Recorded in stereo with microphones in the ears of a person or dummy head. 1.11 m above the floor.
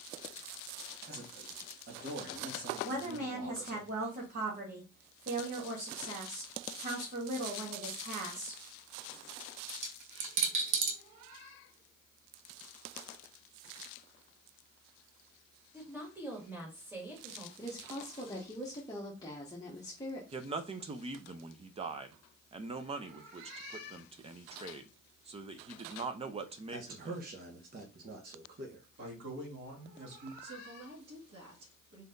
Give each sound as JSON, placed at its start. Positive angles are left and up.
{"t": 1.1, "sound": "a man speaking", "side_deg": -50, "distance_m": 1.7}
{"t": 2.9, "sound": "a woman speaking", "side_deg": -50, "distance_m": 1.3}
{"t": 9.7, "sound": "a dropped coin", "side_deg": -45, "distance_m": 1.0}
{"t": 15.7, "sound": "a woman speaking", "side_deg": -10, "distance_m": 1.8}
{"t": 17.6, "sound": "a woman speaking", "side_deg": 20, "distance_m": 0.8}
{"t": 20.3, "sound": "a man speaking", "side_deg": -30, "distance_m": 0.5}
{"t": 26.7, "sound": "a man speaking", "side_deg": -50, "distance_m": 0.9}
{"t": 29.0, "sound": "a man speaking", "side_deg": -60, "distance_m": 2.0}
{"t": 30.4, "sound": "a woman speaking", "side_deg": -65, "distance_m": 2.0}